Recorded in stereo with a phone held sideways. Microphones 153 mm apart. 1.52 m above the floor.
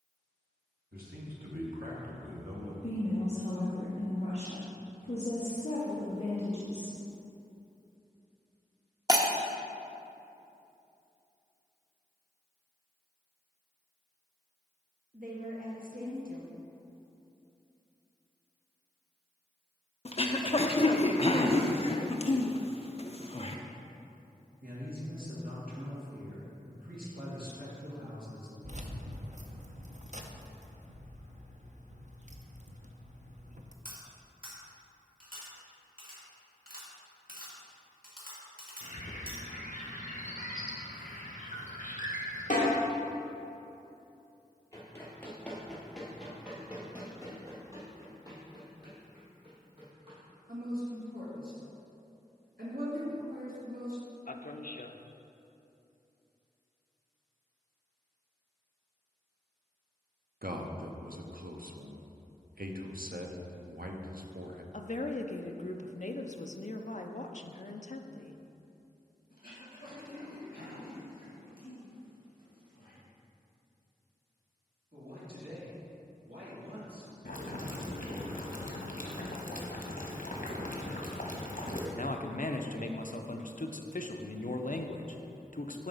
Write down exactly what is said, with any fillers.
There seems to be practically no one. Females, however, in Russia possess several advantages. They were at a standstill. The uneasiness of nocturnal fear, increased by the spectral houses. And what requires the most attention. God was a close one. Ato said, and wiped his forehead. A variegated group of natives was nearby, watching her intently. Well, why today? Why at once? Now I can manage to make myself understood sufficiently in your language to explain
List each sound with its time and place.
0.9 s a man speaking: 75° right (ahead or behind), 1.8 m; by 2.7 s 50° right (ahead or behind), 1.7 m
2.8 s a woman speaking: 45° left (ahead or behind), 1.1 m
9.1 s breaking glass: 25° right (ahead or behind), 0.9 m
15.1 s a woman speaking: 65° right (ahead or behind), 1.2 m
20.1 s throat clearing: 40° left (ahead or behind), 0.6 m
24.6 s a man speaking: 70° right (ahead or behind), 2.5 m
28.6 s keys jangling: 50° right (ahead or behind), 0.6 m
33.9 s cutlery clinking: 65° right (ahead or behind), 2 m
38.8 s a bird: 55° left (ahead or behind), 1.2 m
42.5 s a snare drum: 50° left (ahead or behind), 2 m
44.7 s running footsteps: 20° left (ahead or behind), 1.8 m; by 50.2 s 40° right (ahead or behind), 3.5 m
50.5 s a woman speaking: 70° right (ahead or behind), 1.8 m
54.3 s a man speaking: 60° left (ahead or behind), 0.5 m
60.4 s a man speaking: 70° right (ahead or behind), 0.7 m
64.7 s a woman speaking: 55° left (ahead or behind), 0.5 m
69.3 s throat clearing: 70° left (ahead or behind), 2 m
74.9 s a man speaking: 75° right (ahead or behind), 2.5 m
77.2 s boiling: 65° left (ahead or behind), 1.1 m
81.9 s a man speaking: 60° left (ahead or behind), 0.6 m